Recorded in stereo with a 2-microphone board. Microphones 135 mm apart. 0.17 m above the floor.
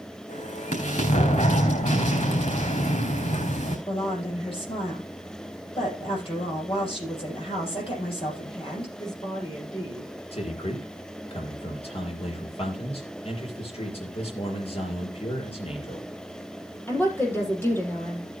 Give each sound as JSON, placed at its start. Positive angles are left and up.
{"t": 0.3, "sound": "an explosion", "side_deg": 65, "distance_m": 3.5}
{"t": 3.9, "sound": "a woman speaking", "side_deg": 40, "distance_m": 7.0}
{"t": 9.0, "sound": "a woman speaking", "side_deg": 30, "distance_m": 7.0}
{"t": 10.3, "sound": "a man speaking", "side_deg": 50, "distance_m": 4.5}
{"t": 16.9, "sound": "a woman speaking", "side_deg": 15, "distance_m": 5.5}